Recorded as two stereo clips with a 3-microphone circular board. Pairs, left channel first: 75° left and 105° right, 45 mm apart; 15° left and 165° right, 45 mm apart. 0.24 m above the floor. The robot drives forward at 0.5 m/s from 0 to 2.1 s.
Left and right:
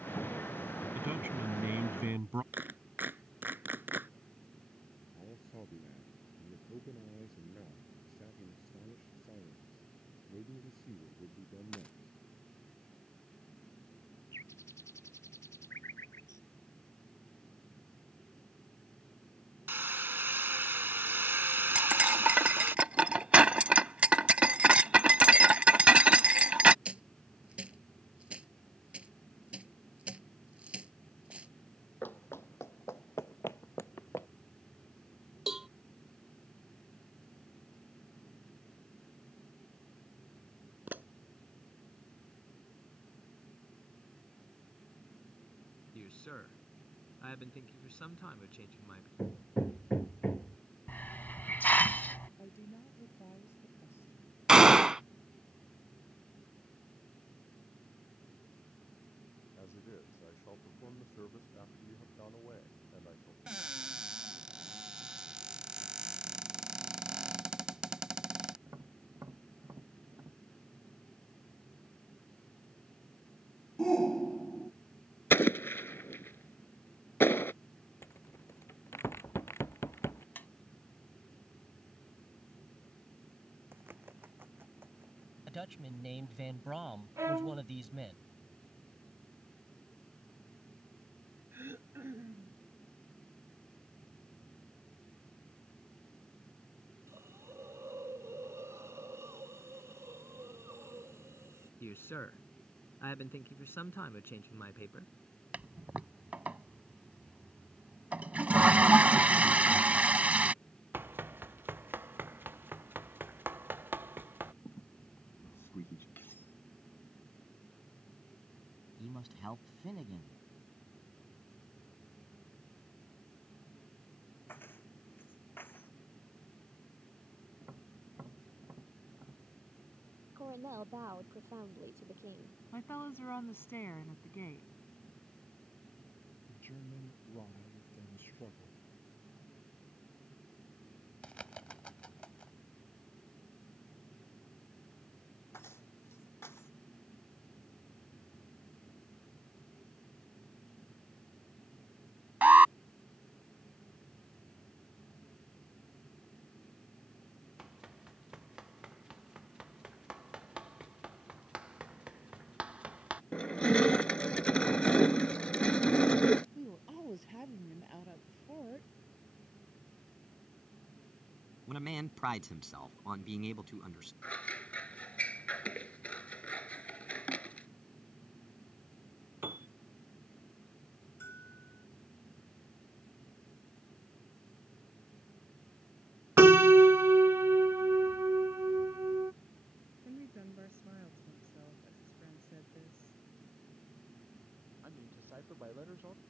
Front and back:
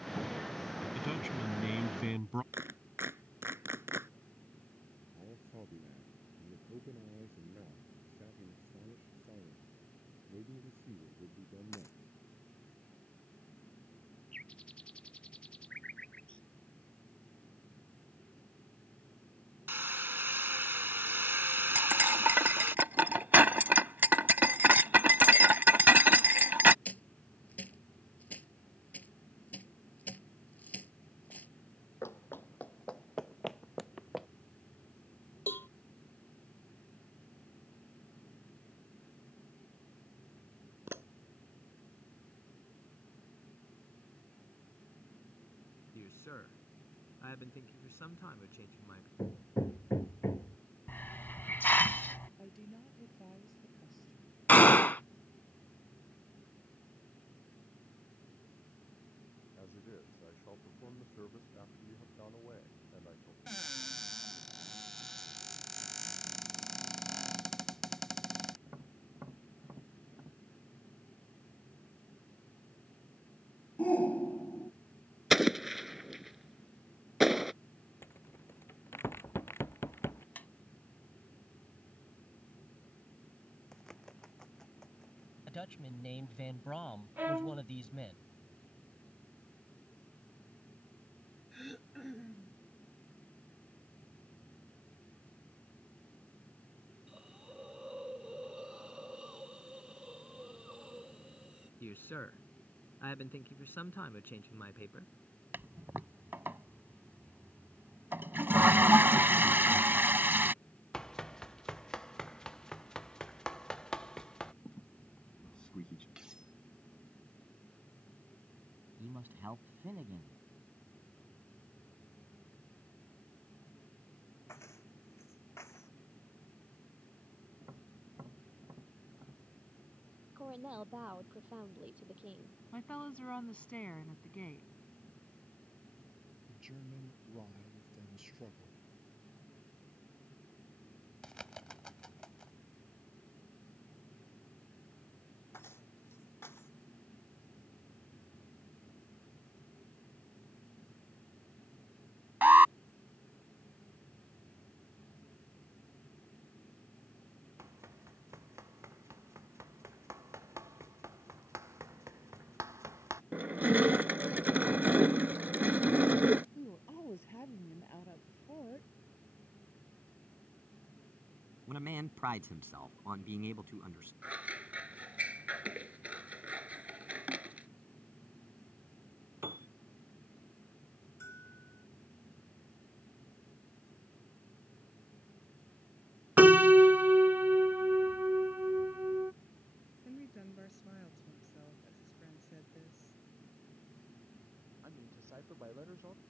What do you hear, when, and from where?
0.9 s a man speaking: 75° right; by 2.4 s 95° right
2.5 s a clap: 145° right
5.1 s a man speaking: 160° left
11.7 s a dropped coin: 10° left
14.3 s a bird: 80° left
19.7 s hammering: 135° right
21.8 s cutlery clinking: 150° right
26.9 s a dropped coin: 40° right
32.0 s running footsteps: 30° left; by 34.3 s 105° left
35.5 s a cowbell: 25° right
40.9 s a pop: 145° right
45.9 s a man speaking: 10° left
49.2 s hammering: 20° left
50.9 s a hiss: 45° left
52.4 s a woman speaking: 100° left
54.5 s a gunshot: 30° right
59.6 s a man speaking: 55° left
63.5 s a cupboard door: 55° right
68.7 s tapping: 120° right
73.8 s a shout: 15° left
75.3 s an explosion: 110° left
78.0 s a rattle: 50° left
80.3 s a squeak: 50° left
83.7 s a bird: 65° right
85.5 s a man speaking: 25° right
87.2 s a violin: 115° right
91.5 s throat clearing: 75° right
97.1 s a hiss: 90° right
101.8 s a man speaking: 55° left
105.5 s a toilet flushing: 150° right
110.9 s running footsteps: 60° right
114.7 s a squeak: 80° left
116.2 s cutlery clinking: 120° left
119.0 s a man speaking: 170° left
124.5 s keys jangling: 35° left
127.6 s tapping: 150° right
130.3 s a woman speaking: 100° right
132.7 s a woman speaking: 70° left
136.5 s a man speaking: 115° left
141.2 s a bird: 65° left
145.5 s keys jangling: 50° left
152.4 s an alarm: 140° right
157.6 s running footsteps: straight behind; by 163.2 s 165° right
163.3 s crushing: 145° left
166.6 s a woman speaking: 15° right
171.7 s a man speaking: 175° left
174.2 s scissors: 135° left
179.4 s a piano: 140° right
181.2 s a bell: 45° left
186.4 s a piano: 120° right
190.1 s a woman speaking: 75° right
194.8 s a man speaking: 145° right